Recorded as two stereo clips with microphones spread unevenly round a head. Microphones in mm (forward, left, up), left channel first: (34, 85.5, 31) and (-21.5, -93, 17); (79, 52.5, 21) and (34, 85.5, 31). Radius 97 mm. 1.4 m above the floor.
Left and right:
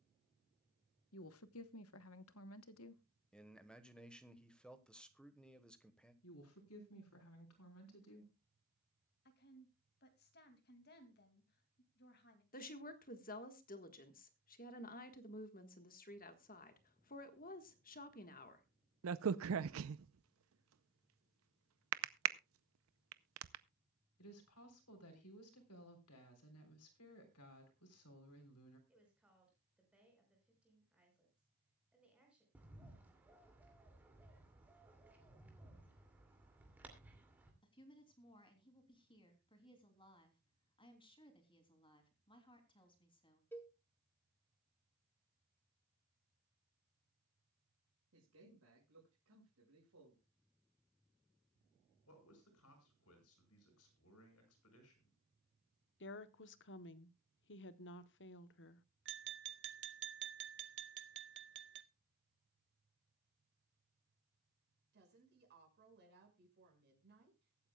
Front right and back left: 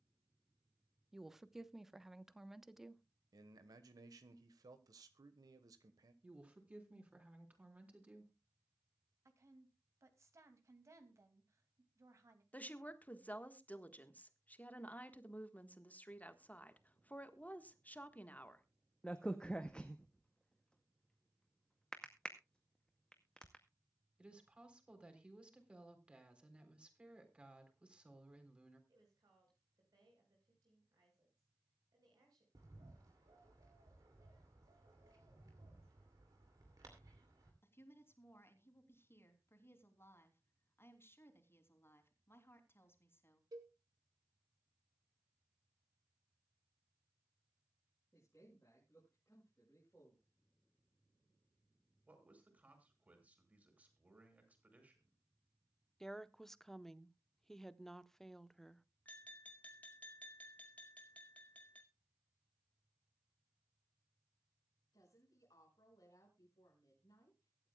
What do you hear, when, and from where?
1.1 s a woman speaking: 60° left, 1.0 m
3.3 s a man speaking: 160° left, 1.2 m
6.2 s a woman speaking: 80° left, 4 m
9.2 s a woman speaking: 110° left, 2.5 m
12.5 s a woman speaking: 25° left, 1.5 m
19.0 s a crack: 125° right, 0.6 m
24.2 s a woman speaking: 75° left, 3.5 m
28.9 s a woman speaking: 165° left, 6 m
32.5 s a bird: 170° left, 2.5 m
37.6 s a woman speaking: 5° left, 3 m
43.5 s a cowbell: 150° left, 1.4 m
48.1 s a man speaking: 110° right, 6 m
52.1 s a man speaking: 80° left, 6 m
56.0 s a woman speaking: 45° left, 0.9 m
59.0 s tapping: 120° right, 0.8 m
64.9 s a woman speaking: 70° right, 6 m